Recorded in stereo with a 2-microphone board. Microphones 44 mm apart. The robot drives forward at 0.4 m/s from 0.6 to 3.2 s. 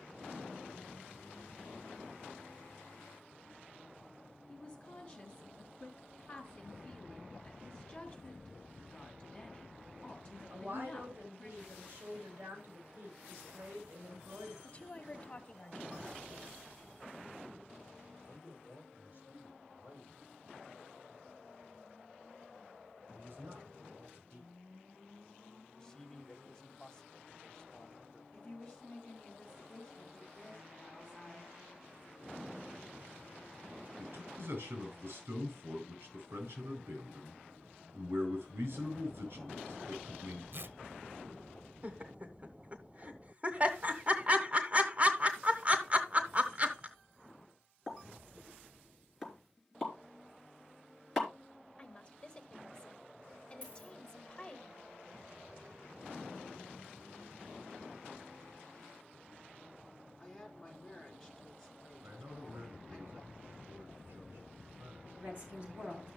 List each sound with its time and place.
4.5 s a woman speaking: 30° left (ahead or behind), 3 m
10.5 s a woman speaking: 40° right (ahead or behind), 5 m
14.6 s a woman speaking: 35° left (ahead or behind), 1.1 m
18.2 s a man speaking: 35° right (ahead or behind), 9 m
23.1 s a man speaking: 45° right (ahead or behind), 4.5 m
25.8 s a man speaking: 20° left (ahead or behind), 1.2 m
28.3 s a woman speaking: 20° left (ahead or behind), 3 m
34.0 s a man speaking: 55° right (ahead or behind), 5 m
40.5 s tearing paper: 60° right (ahead or behind), 0.5 m
41.8 s laughter: 30° right (ahead or behind), 1.3 m
47.9 s a pop: 5° left (ahead or behind), 3.5 m
51.8 s a woman speaking: 30° left (ahead or behind), 1.1 m
53.6 s a dropped coin: 35° right (ahead or behind), 7 m
60.2 s a woman speaking: 15° left (ahead or behind), 4.5 m
62.0 s a man speaking: 50° right (ahead or behind), 3 m
65.2 s a woman speaking: 20° right (ahead or behind), 6 m